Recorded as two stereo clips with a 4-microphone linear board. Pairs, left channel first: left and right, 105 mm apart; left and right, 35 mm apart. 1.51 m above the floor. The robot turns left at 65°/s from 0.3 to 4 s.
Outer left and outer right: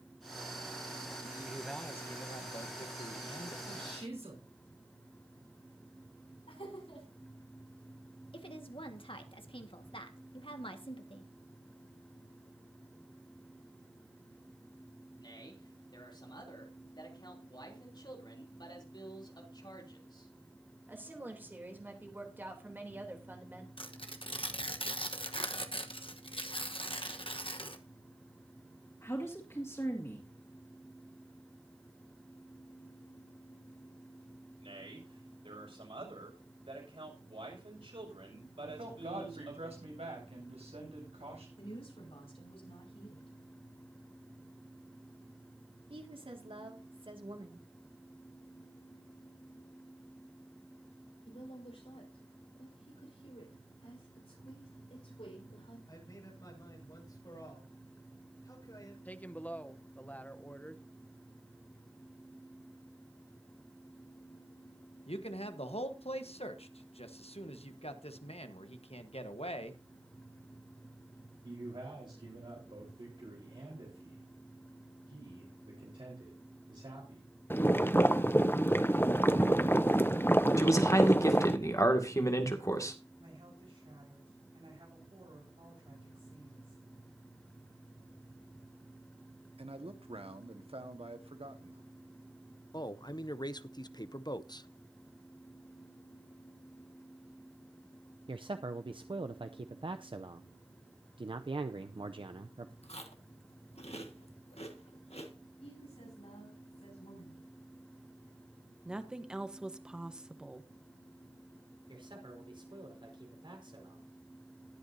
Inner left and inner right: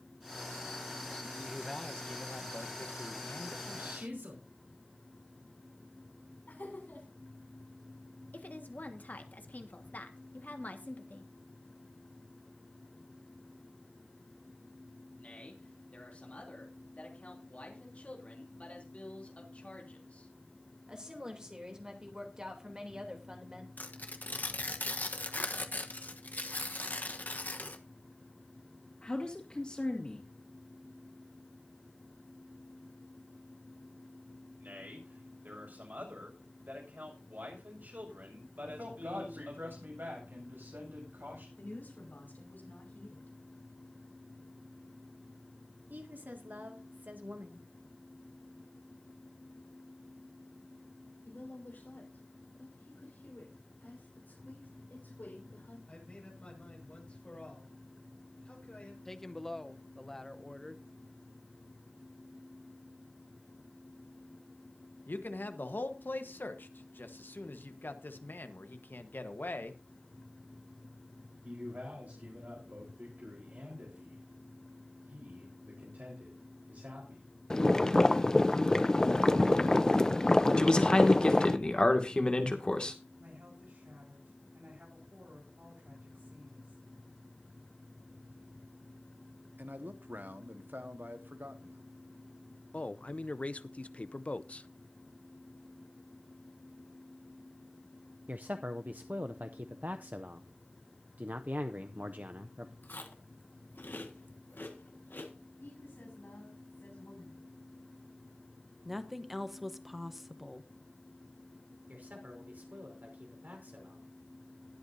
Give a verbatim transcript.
You have, you have bunch of food. Chisel. If it is one type as painful as that, you have my sympathy. Nay, there are some other that account wife and children, but as bills of charges. A similar series might be worked out for many other fundamental. How does it concern me? Nay, there are some other that account wife and children, but I as felt Godfrey of... pressed me back and descended cautiously. The news from Boston was not needed. He who says love says woman. He no longer slept. He could hear it as it squeaked its way to hunt. I've made up my mind once for all. How could I have taken below, the latter ordered. You can have the whole place searched just as soon as you've got this man where he can't get away. He who has given up both victory and defeat, he, the contented, is happy. She was highly gifted in the art of human intercourse. My health is shattered, and I have a horror of all tragic scenes. And I looked round and found I had forgotten. Oh, I mean a race with these paper boats. Your supper will be spoiled if I keep it back so long. Do not be angry, Morgiana. Or... He who says love says woman. Nothing else was possible. Your supper will be spoiled if I keep it back so long.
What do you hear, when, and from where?
1.4 s a man speaking: 165° right, 1.1 m; by 3.6 s 55° left, 1.1 m
3.7 s a woman speaking: 60° right (ahead or behind), 5.5 m; by 4.5 s 85° right, 5.5 m
6.5 s laughter: 65° left (ahead or behind), 7 m
8.3 s a woman speaking: 60° left (ahead or behind), 1.7 m
15.2 s a man speaking: 45° left (ahead or behind), 3 m
20.9 s a woman speaking: 20° right (ahead or behind), 3 m
23.8 s tearing paper: 60° left (ahead or behind), 1.1 m
29.0 s a man speaking: 25° left (ahead or behind), 2 m
34.6 s a man speaking: 65° right (ahead or behind), 6 m
38.6 s a man speaking: 80° right, 7.5 m
41.6 s a woman speaking: 60° left (ahead or behind), 5.5 m
45.9 s a woman speaking: 60° right (ahead or behind), 2 m
51.2 s a woman speaking: 70° left (ahead or behind), 5 m
55.9 s a man speaking: 35° left (ahead or behind), 6 m
59.0 s a woman speaking: 15° left (ahead or behind), 0.8 m
65.1 s a man speaking: 75° left (ahead or behind), 1.2 m
71.4 s a man speaking: 55° right (ahead or behind), 4 m
77.5 s boiling: 20° left (ahead or behind), 0.6 m
80.6 s a man speaking: 30° left (ahead or behind), 2 m
83.2 s a woman speaking: 65° right (ahead or behind), 5 m
89.6 s a man speaking: 65° right (ahead or behind), 1.4 m
92.7 s a man speaking: 40° left (ahead or behind), 0.6 m
98.3 s a man speaking: 55° right (ahead or behind), 0.5 m
102.8 s chewing: 80° left, 1.7 m
105.6 s a woman speaking: 80° left, 6.5 m
108.8 s a woman speaking: 5° right (ahead or behind), 1.0 m
111.9 s a man speaking: 50° right (ahead or behind), 5 m